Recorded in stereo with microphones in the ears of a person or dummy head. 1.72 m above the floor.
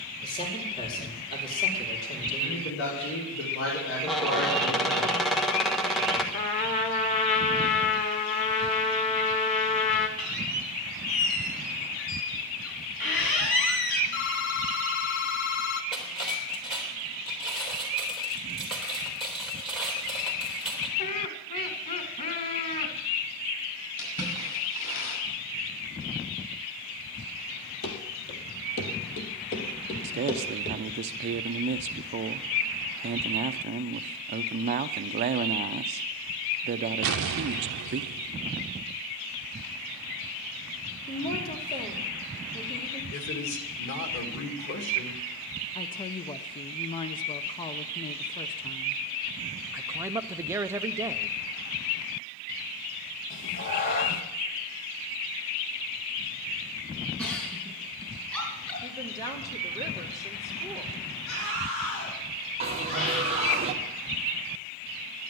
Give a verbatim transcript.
the second person of the secular Trinity. We conduct you to the private laboratory. Scarcely had he disappeared in the mist before, panting after him with open mouth and glaring eyes, there darted a huge creature. Immortal thing. If it is not a rude question. I tell you what, Hugh, you might as well call with me the first time. I climb up to the garret every day. Down to the river since school.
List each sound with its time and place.
0.2 s a man speaking: 30° left (ahead or behind), 4.5 m
2.4 s a man speaking: 70° left (ahead or behind), 5 m
4.1 s a squeak: centre (ahead or behind), 1.4 m
6.3 s a trumpet: 40° left (ahead or behind), 1.2 m
10.2 s a squeak: 50° left (ahead or behind), 2.5 m
14.1 s a phone ringing: 60° left (ahead or behind), 1.3 m
15.9 s cutlery clinking: 5° right (ahead or behind), 3 m
21.0 s laughter: 50° left (ahead or behind), 2.5 m
24.0 s a splash: 50° left (ahead or behind), 7.5 m
27.8 s running footsteps: 55° left (ahead or behind), 3 m; by 31.0 s 45° left (ahead or behind), 4.5 m
30.0 s a man speaking: 35° right (ahead or behind), 0.6 m
37.0 s an explosion: 65° right (ahead or behind), 0.6 m
41.1 s a woman speaking: 35° left (ahead or behind), 3.5 m
43.1 s a man speaking: 60° left (ahead or behind), 2.0 m
45.8 s a woman speaking: 30° left (ahead or behind), 0.7 m
49.7 s a man speaking: 15° right (ahead or behind), 0.5 m
53.3 s a cat meowing: 35° left (ahead or behind), 1.0 m
57.2 s a giggle: 10° left (ahead or behind), 6 m
58.8 s a woman speaking: 20° left (ahead or behind), 3.5 m
61.3 s a scream: 80° left, 5.5 m
62.6 s a bell: 35° right (ahead or behind), 1.5 m